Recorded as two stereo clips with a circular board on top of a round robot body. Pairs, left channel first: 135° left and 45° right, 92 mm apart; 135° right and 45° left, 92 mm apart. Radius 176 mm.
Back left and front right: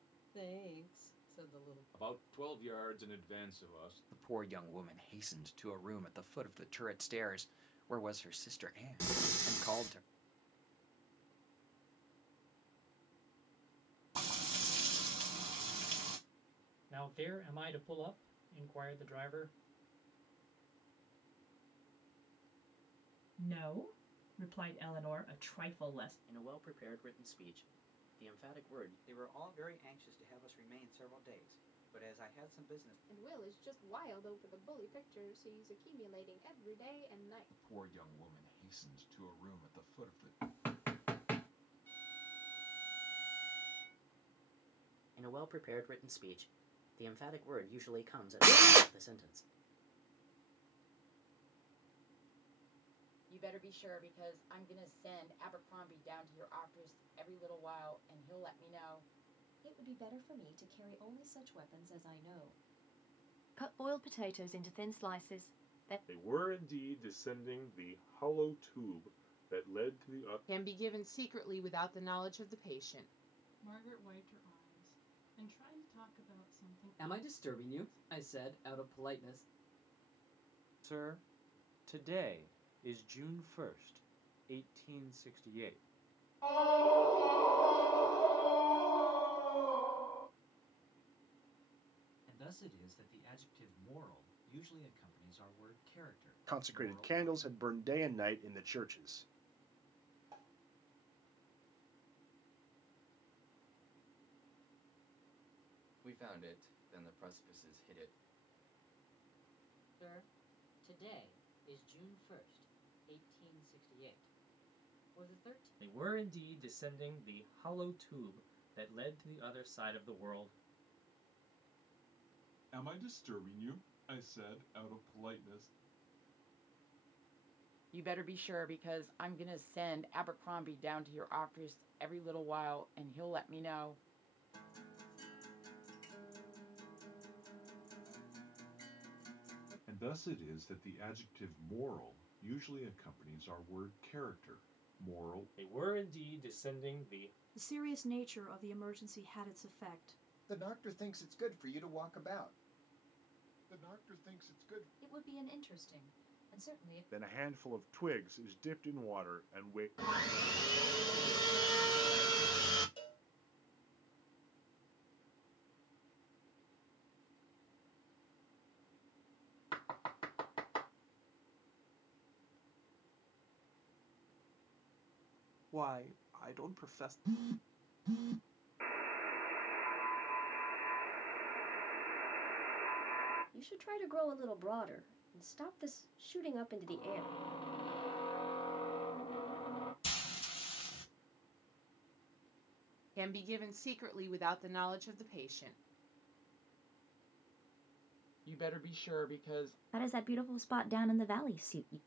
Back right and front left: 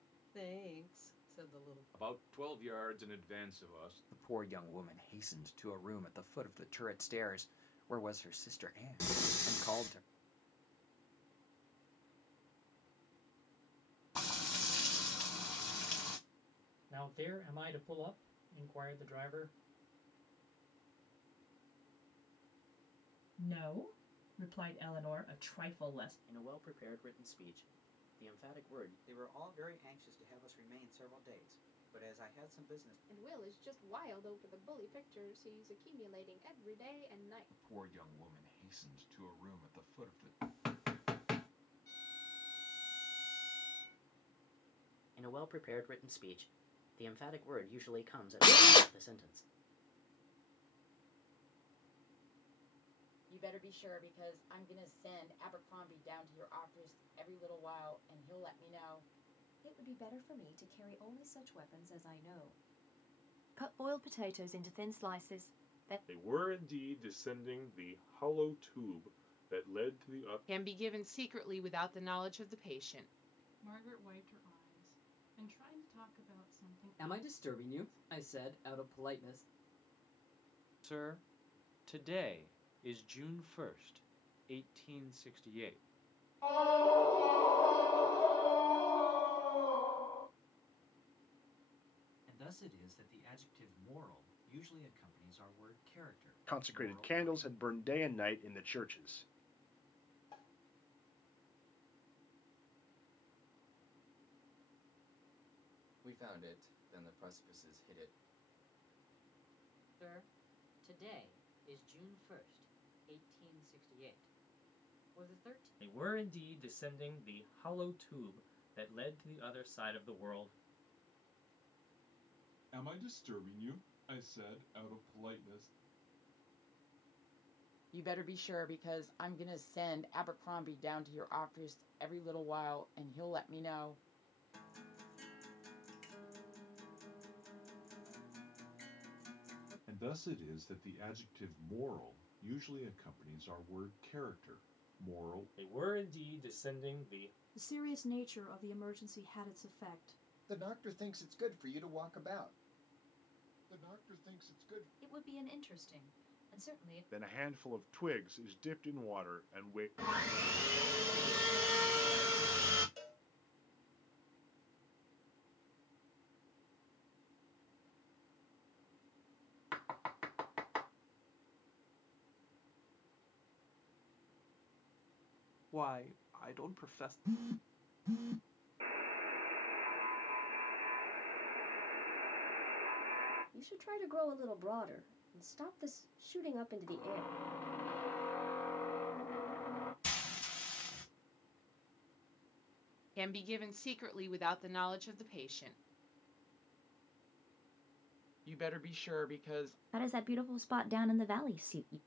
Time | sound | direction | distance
0.3 | a woman speaking | 140° left | 1.1 m
1.9 | a man speaking | 125° left | 1.0 m
4.1 | a man speaking | 135° right | 0.6 m
9.0 | breathing | 175° right | 1.2 m
14.2 | frying | 55° right | 0.8 m
16.9 | a man speaking | 30° left | 1.5 m
23.4 | a woman speaking | 165° right | 1.6 m
26.3 | a man speaking | 150° right | 1.3 m
29.1 | a man speaking | 70° left | 1.3 m
33.1 | a woman speaking | 95° left | 1.1 m
37.5 | a man speaking | 120° left | 1.7 m
40.4 | knocking | 140° left | 0.9 m
41.9 | a violin | 165° right | 1.1 m
45.2 | a man speaking | 75° right | 0.9 m
48.4 | a drill | 105° right | 0.7 m
53.3 | a woman speaking | straight behind | 1.3 m
59.6 | a woman speaking | 75° right | 0.9 m
63.6 | a woman speaking | 80° left | 0.6 m
66.1 | a man speaking | 120° left | 0.9 m
70.5 | a woman speaking | 130° left | 0.7 m
73.6 | a woman speaking | 130° left | 1.7 m
77.0 | a man speaking | straight behind | 0.9 m
80.8 | a man speaking | 35° right | 0.8 m
86.4 | a scream | 175° left | 1.5 m
92.3 | a man speaking | 135° left | 1.5 m
96.5 | a man speaking | 70° right | 0.7 m
100.3 | a pop | 100° right | 0.7 m
106.0 | a man speaking | 20° left | 1.2 m
110.0 | a man speaking | 125° left | 1.1 m
115.8 | a man speaking | 65° right | 1.4 m
122.7 | a man speaking | 20° left | 1.1 m
127.9 | a woman speaking | 110° right | 0.6 m
134.5 | a guitar | 135° left | 1.6 m
139.9 | a man speaking | 80° left | 0.9 m
145.6 | a man speaking | 175° right | 1.4 m
147.6 | a woman speaking | 140° right | 1.2 m
150.5 | a man speaking | 85° left | 1.0 m
153.7 | a man speaking | 25° left | 1.0 m
155.0 | a woman speaking | 135° left | 1.5 m
157.1 | a man speaking | 20° right | 0.6 m
160.0 | sawing | 105° left | 1.3 m
163.0 | a cowbell | 135° left | 1.1 m
169.7 | knocking | 125° left | 1.6 m
175.7 | a woman speaking | 75° right | 0.7 m
177.2 | a phone buzzing | 10° right | 0.7 m
178.8 | a buzzer | 55° left | 0.7 m
183.5 | a woman speaking | 55° left | 1.1 m
186.9 | a squeak | 155° left | 0.6 m
190.0 | frying | 150° left | 0.6 m
193.2 | a woman speaking | 60° right | 0.7 m
198.5 | a woman speaking | 135° left | 0.7 m
199.9 | a woman speaking | 95° left | 0.5 m